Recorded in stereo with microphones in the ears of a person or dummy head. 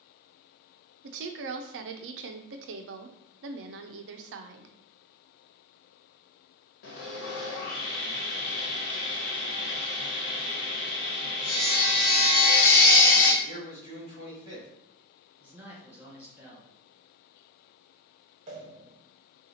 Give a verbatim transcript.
The two girls sat at each end of the table, the men on either side. Year was June twenty-fifth. His knife was on his belt.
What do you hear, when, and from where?
1.0 s a woman speaking: 65° right (ahead or behind), 0.5 m
6.8 s sawing: 65° left (ahead or behind), 1.3 m
13.4 s a man speaking: 30° right (ahead or behind), 1.8 m
15.4 s a man speaking: 10° right (ahead or behind), 1.8 m
18.5 s a pop: 40° right (ahead or behind), 1.3 m